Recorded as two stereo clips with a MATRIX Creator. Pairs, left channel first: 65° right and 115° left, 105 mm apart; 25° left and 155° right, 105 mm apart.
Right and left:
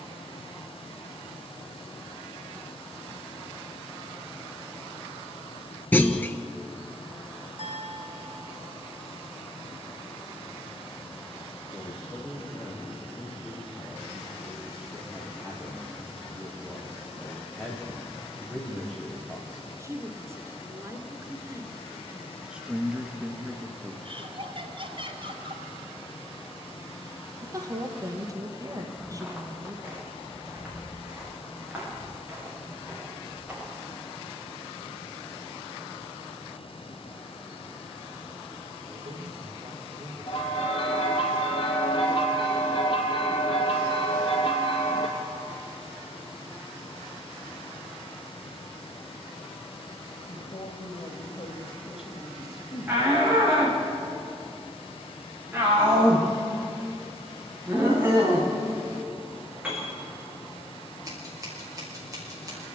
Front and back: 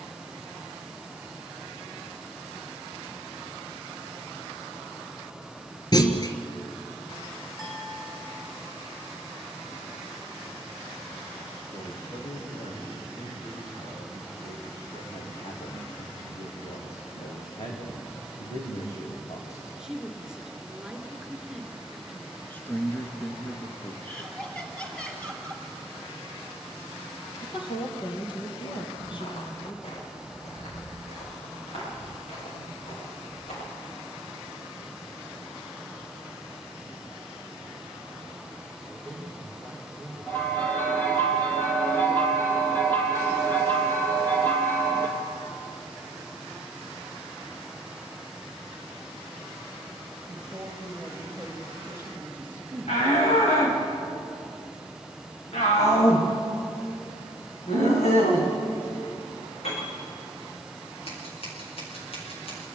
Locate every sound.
5.9 s a clunk: straight ahead, 1.2 m
7.6 s a clink: 80° left, 4.5 m
11.7 s a man speaking: 15° left, 9.5 m
15.1 s a man speaking: 15° left, 6 m
19.8 s a woman speaking: 125° left, 1.7 m
22.4 s a man speaking: 50° left, 1.5 m
24.0 s laughter: 100° left, 2.5 m
27.4 s a woman speaking: 55° left, 3 m
28.9 s footsteps: 30° left, 10 m; by 33.6 s 35° left, 13 m
38.9 s a man speaking: 95° left, 3.5 m
40.3 s a bell: 50° right, 3.5 m
50.3 s a woman speaking: 85° right, 3 m
52.9 s a shout: 40° left, 8.5 m
59.6 s a piano: 30° left, 7.5 m
61.0 s scissors: 50° left, 8.5 m